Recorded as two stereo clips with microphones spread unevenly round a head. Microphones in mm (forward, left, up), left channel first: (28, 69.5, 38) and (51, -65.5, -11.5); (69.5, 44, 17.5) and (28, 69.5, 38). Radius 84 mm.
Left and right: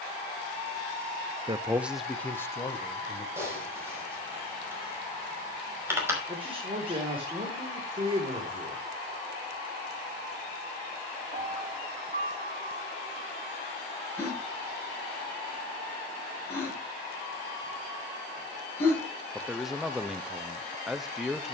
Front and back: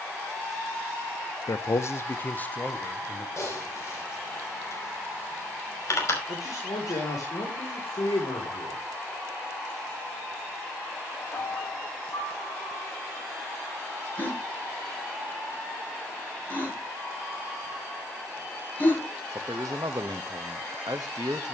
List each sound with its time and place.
1.5 s a man speaking: 25° right, 0.7 m; by 3.3 s 40° left, 1.8 m
3.4 s typing on a keyboard: 5° right, 5 m
6.3 s a man speaking: 25° right, 4 m
11.3 s a piano: 45° right, 6 m
14.2 s a gasp: 25° left, 9 m
19.3 s a man speaking: 170° right, 0.7 m